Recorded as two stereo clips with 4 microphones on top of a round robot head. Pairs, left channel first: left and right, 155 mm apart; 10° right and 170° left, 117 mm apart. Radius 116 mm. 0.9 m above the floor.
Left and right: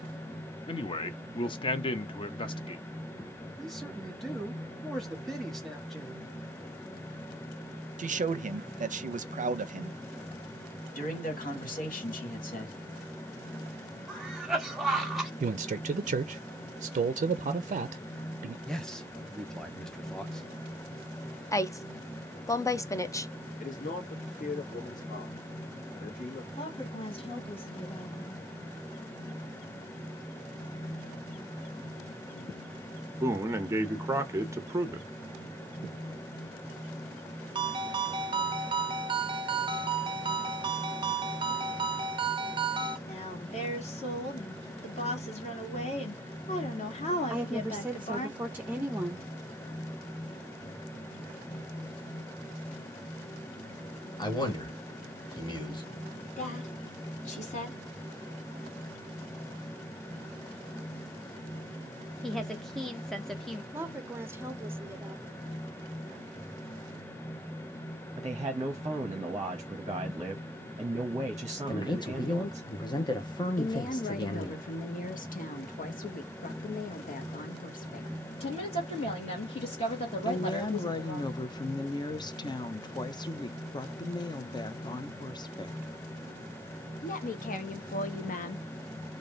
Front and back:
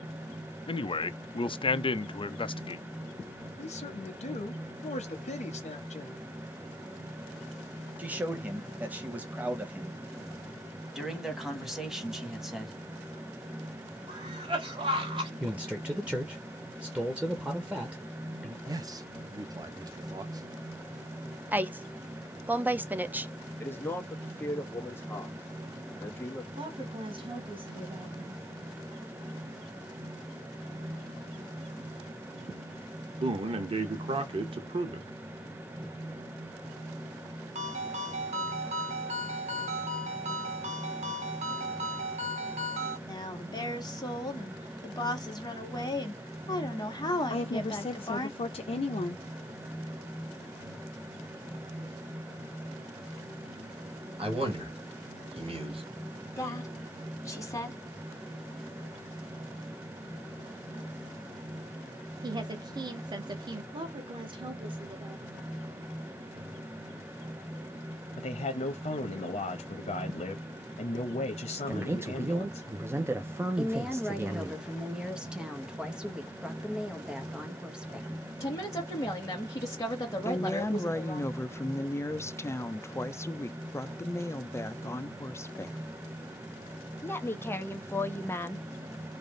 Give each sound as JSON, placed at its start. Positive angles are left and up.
{"t": 0.7, "sound": "a man speaking", "azimuth_deg": 35, "distance_m": 0.6}
{"t": 3.6, "sound": "a man speaking", "azimuth_deg": 0, "distance_m": 1.3}
{"t": 8.0, "sound": "a man speaking", "azimuth_deg": -115, "distance_m": 0.7}
{"t": 10.9, "sound": "a man speaking", "azimuth_deg": 85, "distance_m": 1.9}
{"t": 14.1, "sound": "a cough", "azimuth_deg": 180, "distance_m": 1.1}
{"t": 15.4, "sound": "a man speaking", "azimuth_deg": -110, "distance_m": 0.5}
{"t": 18.6, "sound": "a man speaking", "azimuth_deg": 175, "distance_m": 0.7}
{"t": 21.5, "sound": "a woman speaking", "azimuth_deg": 120, "distance_m": 0.6}
{"t": 23.6, "sound": "a man speaking", "azimuth_deg": 60, "distance_m": 1.5}
{"t": 26.6, "sound": "a woman speaking", "azimuth_deg": 140, "distance_m": 2.0}
{"t": 33.2, "sound": "a man speaking", "azimuth_deg": -160, "distance_m": 1.0}
{"t": 37.5, "sound": "a ringtone", "azimuth_deg": -150, "distance_m": 0.8}
{"t": 43.1, "sound": "a woman speaking", "azimuth_deg": 45, "distance_m": 1.6}
{"t": 47.3, "sound": "a woman speaking", "azimuth_deg": -15, "distance_m": 0.6}
{"t": 54.2, "sound": "a man speaking", "azimuth_deg": 145, "distance_m": 2.0}
{"t": 56.4, "sound": "a woman speaking", "azimuth_deg": 55, "distance_m": 2.0}
{"t": 62.2, "sound": "a woman speaking", "azimuth_deg": 175, "distance_m": 0.8}
{"t": 63.7, "sound": "a woman speaking", "azimuth_deg": -160, "distance_m": 1.1}
{"t": 68.2, "sound": "a man speaking", "azimuth_deg": -25, "distance_m": 0.8}
{"t": 71.7, "sound": "a man speaking", "azimuth_deg": 120, "distance_m": 0.9}
{"t": 73.6, "sound": "a woman speaking", "azimuth_deg": 90, "distance_m": 1.2}
{"t": 78.4, "sound": "a woman speaking", "azimuth_deg": 50, "distance_m": 1.5}
{"t": 80.2, "sound": "a woman speaking", "azimuth_deg": 45, "distance_m": 0.6}
{"t": 87.0, "sound": "a woman speaking", "azimuth_deg": 60, "distance_m": 1.0}